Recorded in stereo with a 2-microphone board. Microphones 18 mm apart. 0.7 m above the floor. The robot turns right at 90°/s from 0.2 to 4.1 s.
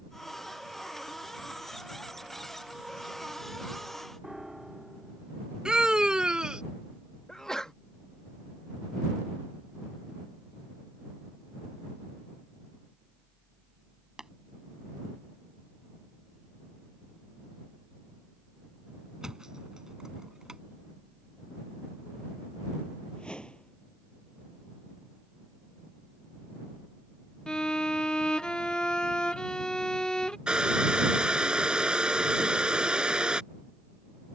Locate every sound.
4.2 s a piano: 25° right (ahead or behind)
5.7 s a scream: 50° right (ahead or behind)
7.3 s a sneeze: 30° left (ahead or behind)
14.2 s tapping: 30° right (ahead or behind)
19.2 s a thud: 35° right (ahead or behind)
23.1 s a whoosh: 70° left (ahead or behind)
27.5 s a violin: 55° left (ahead or behind)
30.5 s a hair dryer: 60° right (ahead or behind)